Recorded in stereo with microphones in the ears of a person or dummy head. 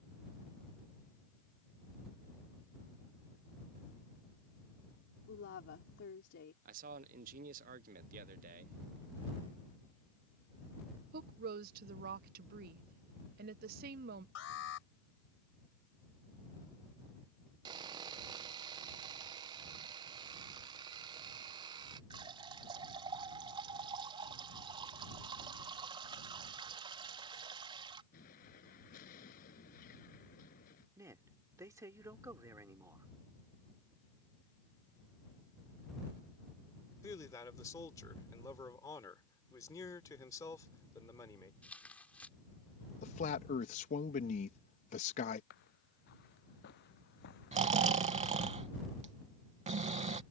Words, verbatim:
Lava, Thursday. I saw an ingenious argument the other day. Hook rose to the rock to breathe, and at the same moment... Ned, they say you don't go there anymore. Clearly that of the soldier and lover of honor, who was nearer to himself than the moneymaker. The flat earth swung beneath the sky.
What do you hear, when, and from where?
5.3 s a woman speaking: 65° left (ahead or behind)
6.7 s a man speaking: 45° right (ahead or behind)
11.1 s a woman speaking: 55° right (ahead or behind)
14.3 s an alarm: 80° left
17.6 s sawing: 25° right (ahead or behind)
22.1 s a running tap: 30° right (ahead or behind)
28.1 s an explosion: 45° left (ahead or behind)
31.0 s a man speaking: 20° right (ahead or behind)
37.0 s a man speaking: 15° left (ahead or behind)
41.6 s tearing paper: 10° left (ahead or behind)
43.0 s a man speaking: 40° left (ahead or behind)
45.5 s footsteps: 65° left (ahead or behind)
47.5 s snoring: 40° right (ahead or behind)